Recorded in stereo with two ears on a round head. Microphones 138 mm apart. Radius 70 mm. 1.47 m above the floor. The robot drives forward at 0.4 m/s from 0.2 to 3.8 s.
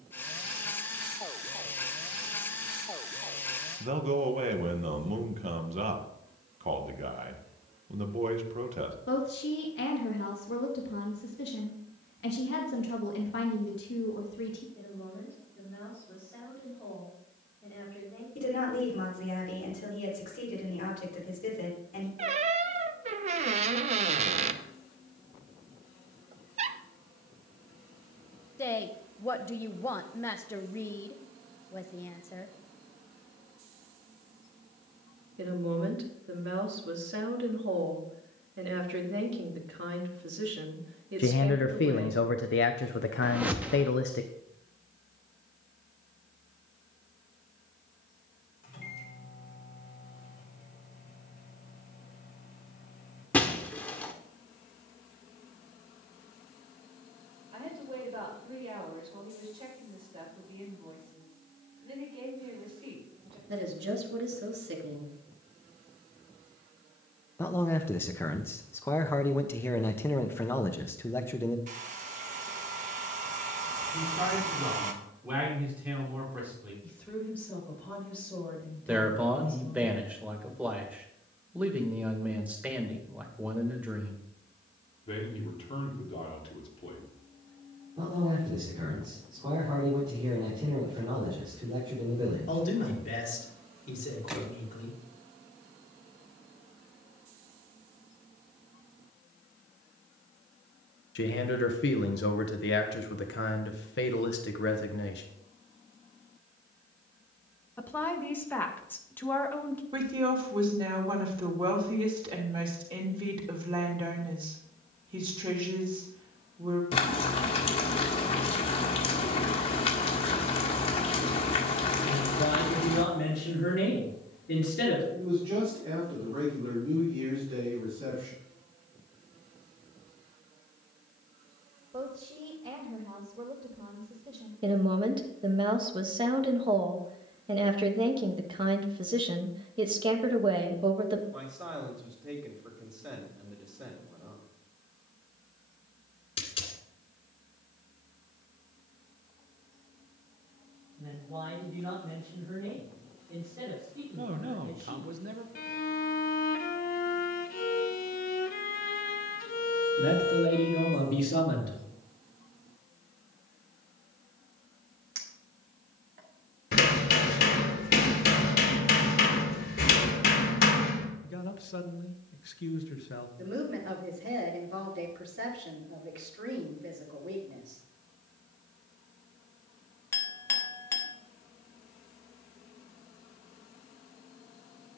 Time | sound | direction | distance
3.8 | a man speaking | 45° right (ahead or behind) | 1.4 m
9.1 | a woman speaking | 80° left | 2 m
14.8 | a woman speaking | 15° left (ahead or behind) | 5 m
18.4 | a woman speaking | 55° left (ahead or behind) | 4.5 m
22.2 | a squeak | 40° right (ahead or behind) | 0.6 m
28.6 | a woman speaking | 15° left (ahead or behind) | 0.9 m
35.4 | a woman speaking | 80° right | 2.5 m
41.2 | a man speaking | 85° left | 0.7 m
43.2 | a whoosh | 10° right (ahead or behind) | 0.9 m
48.6 | a microwave | 60° left (ahead or behind) | 5 m
53.3 | breaking glass | 10° left (ahead or behind) | 1.2 m
57.5 | a woman speaking | 35° right (ahead or behind) | 6 m
63.5 | a woman speaking | 80° right | 2.5 m
67.4 | a man speaking | 15° left (ahead or behind) | 1.1 m
71.7 | a hair dryer | 50° right (ahead or behind) | 1.2 m
73.9 | a man speaking | 10° right (ahead or behind) | 4.5 m
76.8 | a woman speaking | 10° left (ahead or behind) | 6.5 m
78.9 | a man speaking | 10° right (ahead or behind) | 2 m
85.1 | a man speaking | 40° left (ahead or behind) | 4 m
88.0 | a man speaking | 30° right (ahead or behind) | 4.5 m
92.5 | a man speaking | 55° left (ahead or behind) | 4.5 m
94.3 | a gunshot | 5° right (ahead or behind) | 1.5 m
101.2 | a man speaking | 80° left | 1.3 m
107.8 | a woman speaking | 15° left (ahead or behind) | 1.6 m
109.9 | a woman speaking | 30° right (ahead or behind) | 2.5 m
116.9 | frying | 35° left (ahead or behind) | 1.7 m
122.0 | a woman speaking | 80° left | 4.5 m
125.1 | a man speaking | 40° right (ahead or behind) | 4.5 m
131.9 | a woman speaking | 30° right (ahead or behind) | 3 m
134.6 | a woman speaking | 30° right (ahead or behind) | 1.4 m
141.3 | a man speaking | 25° right (ahead or behind) | 2.5 m
146.4 | a dropped coin | 35° left (ahead or behind) | 2.0 m
151.0 | a woman speaking | 20° right (ahead or behind) | 4.5 m
154.2 | a man speaking | 50° right (ahead or behind) | 1.2 m
155.6 | a violin | 60° left (ahead or behind) | 0.8 m
160.0 | a man speaking | 65° left (ahead or behind) | 3.5 m
165.2 | a clink | 75° right (ahead or behind) | 2 m
166.7 | hammering | 70° left (ahead or behind) | 2.5 m
171.2 | a man speaking | 80° left | 1.3 m
173.4 | a woman speaking | 80° right | 3.5 m
180.1 | a clink | 15° left (ahead or behind) | 1.1 m